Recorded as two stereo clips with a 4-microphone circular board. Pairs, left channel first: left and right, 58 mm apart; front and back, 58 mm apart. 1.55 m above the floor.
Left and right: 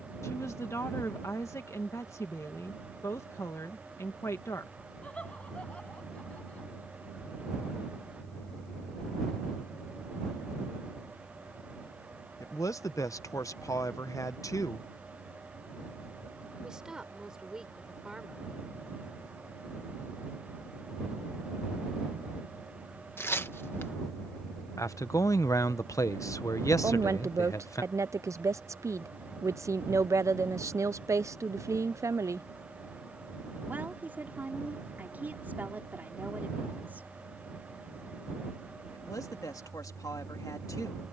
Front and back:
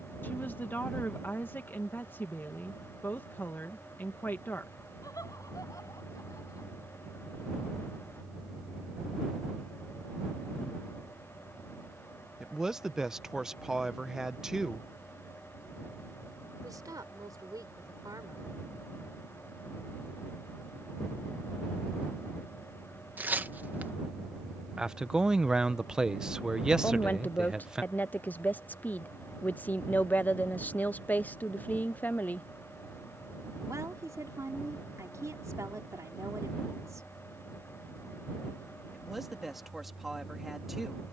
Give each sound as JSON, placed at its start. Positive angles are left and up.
{"t": 0.2, "sound": "a woman speaking", "azimuth_deg": 60}
{"t": 5.0, "sound": "laughter", "azimuth_deg": 20}
{"t": 12.4, "sound": "a man speaking", "azimuth_deg": 100}
{"t": 16.6, "sound": "a woman speaking", "azimuth_deg": -170}
{"t": 23.2, "sound": "tearing paper", "azimuth_deg": 125}
{"t": 24.8, "sound": "a man speaking", "azimuth_deg": 105}
{"t": 26.8, "sound": "a woman speaking", "azimuth_deg": -60}
{"t": 33.7, "sound": "a woman speaking", "azimuth_deg": -150}
{"t": 38.9, "sound": "a man speaking", "azimuth_deg": 95}